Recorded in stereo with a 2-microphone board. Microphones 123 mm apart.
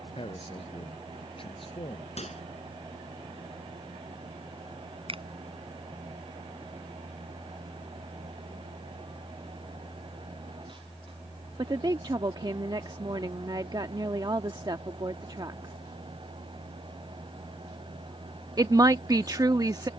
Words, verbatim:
Paracycling Transform. But the big trouble came the next morning when I had got nearly all the stuff aboard the trucks. It might be truly said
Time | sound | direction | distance
0.1 | a man speaking | 50° left (ahead or behind) | ?
2.2 | a microwave | 65° left (ahead or behind) | ?
5.1 | a finger snap | 50° right (ahead or behind) | ?
11.6 | a woman speaking | 40° right (ahead or behind) | ?
18.6 | a woman speaking | 30° right (ahead or behind) | ?